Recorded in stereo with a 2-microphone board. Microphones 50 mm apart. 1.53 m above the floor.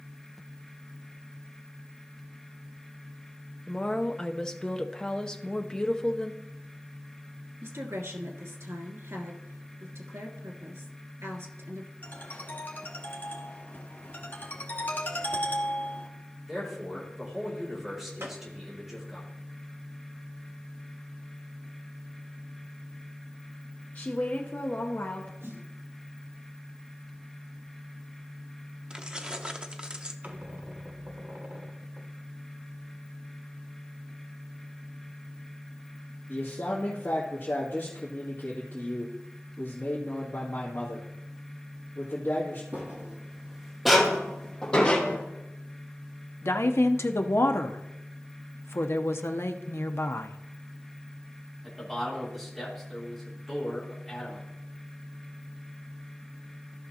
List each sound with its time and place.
3.7 s a woman speaking: 15° left (ahead or behind), 0.7 m
7.6 s a woman speaking: 65° right (ahead or behind), 1.9 m
12.0 s a ringtone: 40° left (ahead or behind), 1.6 m
16.5 s a man speaking: 10° right (ahead or behind), 2.5 m
18.2 s a gunshot: 55° right (ahead or behind), 0.8 m
23.9 s a woman speaking: 35° left (ahead or behind), 0.8 m
25.4 s a snare drum: 65° right (ahead or behind), 5 m
28.9 s keys jangling: 20° right (ahead or behind), 0.6 m
30.2 s a squeak: 35° right (ahead or behind), 0.8 m
36.3 s a man speaking: 45° left (ahead or behind), 2 m
42.7 s footsteps: 40° right (ahead or behind), 3 m; by 45.2 s 30° left (ahead or behind), 3.5 m
46.4 s a woman speaking: 60° left (ahead or behind), 0.7 m
51.6 s a man speaking: centre (ahead or behind), 3.5 m